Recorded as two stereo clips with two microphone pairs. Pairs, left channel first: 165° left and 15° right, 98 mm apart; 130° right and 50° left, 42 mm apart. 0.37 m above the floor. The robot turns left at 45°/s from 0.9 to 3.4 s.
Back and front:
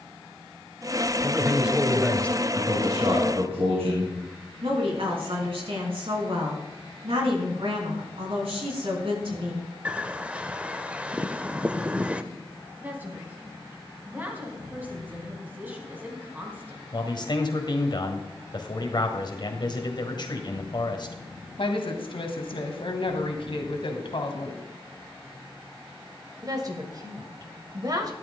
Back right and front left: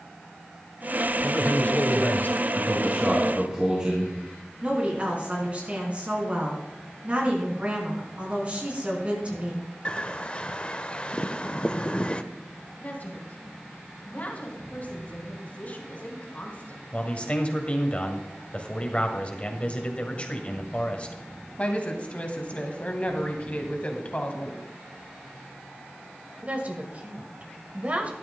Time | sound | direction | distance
1.2 | a man speaking | 75° right | 1.6 m
2.5 | a man speaking | 20° left | 3 m
4.6 | a woman speaking | 5° right | 4.5 m
9.8 | a bird | 85° right | 0.7 m
12.8 | a woman speaking | 85° right | 3.5 m
16.9 | a man speaking | straight behind | 1.8 m
21.6 | a woman speaking | 175° left | 2 m
26.4 | a woman speaking | 10° left | 1.6 m